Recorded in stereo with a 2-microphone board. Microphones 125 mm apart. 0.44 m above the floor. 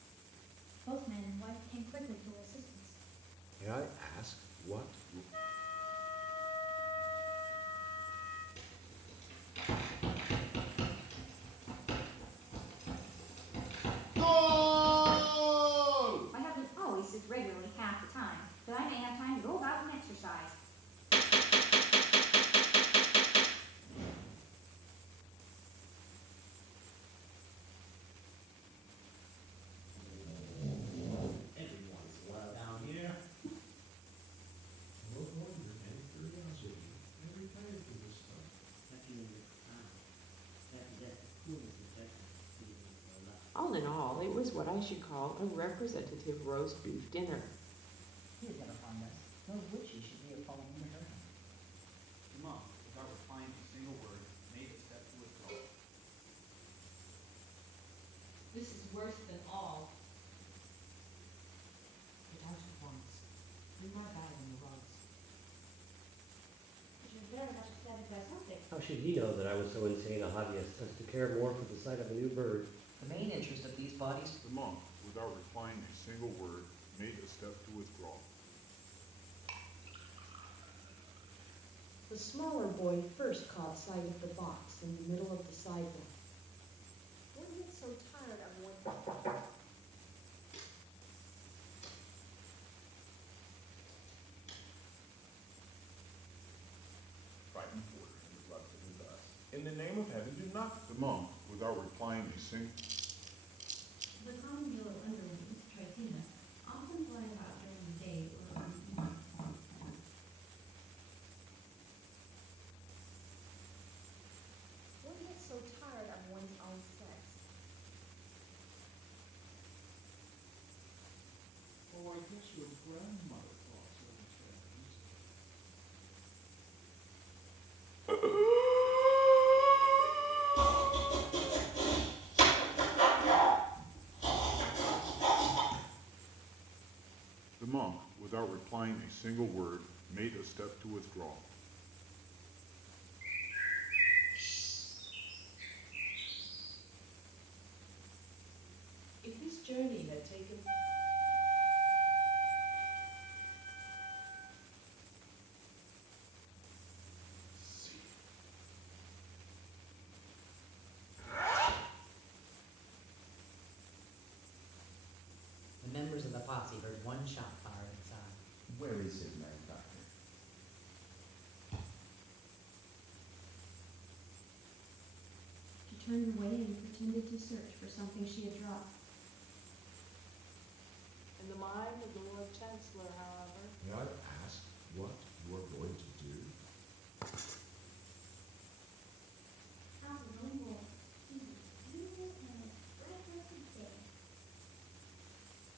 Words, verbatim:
Both man and wife came quickly to her assistance. May I ask what... Goal! My husband always sits regularly half the time, but I may have time to go about and exercise. Every once in a while down here. No wonder and curiosity. Every time to this stuff. Have you in the crowd? After that, the coolness of judgment feeling for a lot. All in all, it was what I should call a representative roast beef dinner. He had never harmed us, nor would she should we have fallen into her hands. Mom, without replying to a single word, made a step to withdraw. This is worse than all. Get out at once. Bring my bag and the rugs. You should have very much established by something. How should he know that I was so insane a hobbyist as to care more for the sight of a new bird? The main interest of these bodies... The monk, without replying a single word, made a step to withdraw. The smaller boy first caught sight of the box in the middle of the sidewalk. One gets so tired of one... Frightened porter interrupted her thus. In the name of heaven, do not... The monk, without replying a single... The common yellow underlings, Tritina, often fly about during the day or early evening. One gets so tired of one's own sex. Oh, I guess your grandmother thought so, Mister Evans. The monk, without replying a single word, made a step to withdraw. If this journey had taken... See. The members of the posse heard one shot fired inside. Where is his man, Doctor? She turned away and pretended to search for something she had dropped. In the mind of the Lord Chancellor, however... May I ask what you are going to do? I'll no more. He was beautiful and as bright as the day.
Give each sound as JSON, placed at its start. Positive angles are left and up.
{"t": 0.9, "sound": "a woman speaking", "side_deg": 10, "distance_m": 3.0}
{"t": 3.6, "sound": "a man speaking", "side_deg": -5, "distance_m": 0.8}
{"t": 5.3, "sound": "a flute", "side_deg": 45, "distance_m": 1.1}
{"t": 8.6, "sound": "a rattle", "side_deg": 75, "distance_m": 3.5}
{"t": 14.2, "sound": "a shout", "side_deg": -35, "distance_m": 2.5}
{"t": 16.3, "sound": "a woman speaking", "side_deg": 25, "distance_m": 1.5}
{"t": 21.1, "sound": "a gunshot", "side_deg": 50, "distance_m": 0.9}
{"t": 23.8, "sound": "a whoosh", "side_deg": 65, "distance_m": 6.0}
{"t": 29.9, "sound": "tape being pulled", "side_deg": 60, "distance_m": 1.3}
{"t": 31.6, "sound": "a man speaking", "side_deg": 80, "distance_m": 6.0}
{"t": 33.4, "sound": "a whoosh", "side_deg": 65, "distance_m": 5.5}
{"t": 35.0, "sound": "a man speaking", "side_deg": 65, "distance_m": 4.5}
{"t": 38.9, "sound": "a man speaking", "side_deg": 75, "distance_m": 4.5}
{"t": 43.5, "sound": "a woman speaking", "side_deg": 35, "distance_m": 1.0}
{"t": 48.4, "sound": "a man speaking", "side_deg": 10, "distance_m": 2.5}
{"t": 52.3, "sound": "a man speaking", "side_deg": -20, "distance_m": 3.0}
{"t": 55.5, "sound": "a cowbell", "side_deg": -40, "distance_m": 2.5}
{"t": 58.5, "sound": "a woman speaking", "side_deg": 65, "distance_m": 4.5}
{"t": 62.3, "sound": "a woman speaking", "side_deg": 65, "distance_m": 2.5}
{"t": 67.0, "sound": "a woman speaking", "side_deg": 70, "distance_m": 5.5}
{"t": 68.7, "sound": "a man speaking", "side_deg": -20, "distance_m": 1.0}
{"t": 73.0, "sound": "a man speaking", "side_deg": -25, "distance_m": 2.5}
{"t": 74.4, "sound": "a man speaking", "side_deg": 30, "distance_m": 1.0}
{"t": 79.5, "sound": "a clink", "side_deg": -45, "distance_m": 1.4}
{"t": 82.1, "sound": "a woman speaking", "side_deg": 55, "distance_m": 1.7}
{"t": 87.3, "sound": "a woman speaking", "side_deg": 30, "distance_m": 1.4}
{"t": 88.8, "sound": "knocking", "side_deg": 80, "distance_m": 6.0}
{"t": 90.5, "sound": "a camera shutter", "side_deg": 70, "distance_m": 3.0}
{"t": 97.4, "sound": "a man speaking", "side_deg": 20, "distance_m": 1.9}
{"t": 100.9, "sound": "a man speaking", "side_deg": -30, "distance_m": 1.3}
{"t": 102.8, "sound": "chewing", "side_deg": -75, "distance_m": 0.7}
{"t": 104.2, "sound": "a woman speaking", "side_deg": 65, "distance_m": 4.5}
{"t": 108.5, "sound": "tapping", "side_deg": 60, "distance_m": 1.9}
{"t": 115.0, "sound": "a woman speaking", "side_deg": -25, "distance_m": 2.0}
{"t": 121.9, "sound": "a woman speaking", "side_deg": 70, "distance_m": 6.0}
{"t": 128.1, "sound": "breathing", "side_deg": 0, "distance_m": 1.1}
{"t": 130.6, "sound": "chopping", "side_deg": 80, "distance_m": 6.5}
{"t": 135.7, "sound": "a thud", "side_deg": 70, "distance_m": 3.5}
{"t": 137.6, "sound": "a man speaking", "side_deg": -15, "distance_m": 0.8}
{"t": 143.2, "sound": "a bird", "side_deg": 80, "distance_m": 3.5}
{"t": 149.2, "sound": "a woman speaking", "side_deg": 60, "distance_m": 2.5}
{"t": 150.7, "sound": "a flute", "side_deg": -75, "distance_m": 1.1}
{"t": 157.6, "sound": "whispering", "side_deg": -40, "distance_m": 1.3}
{"t": 161.2, "sound": "a zipper", "side_deg": 20, "distance_m": 1.3}
{"t": 165.8, "sound": "a man speaking", "side_deg": 55, "distance_m": 1.7}
{"t": 168.7, "sound": "a man speaking", "side_deg": 40, "distance_m": 1.7}
{"t": 171.7, "sound": "a thud", "side_deg": 70, "distance_m": 5.0}
{"t": 175.9, "sound": "a woman speaking", "side_deg": 60, "distance_m": 3.0}
{"t": 181.4, "sound": "a woman speaking", "side_deg": 40, "distance_m": 1.4}
{"t": 183.8, "sound": "a man speaking", "side_deg": -50, "distance_m": 1.4}
{"t": 187.2, "sound": "writing", "side_deg": 25, "distance_m": 0.9}
{"t": 190.0, "sound": "a woman speaking", "side_deg": 80, "distance_m": 6.5}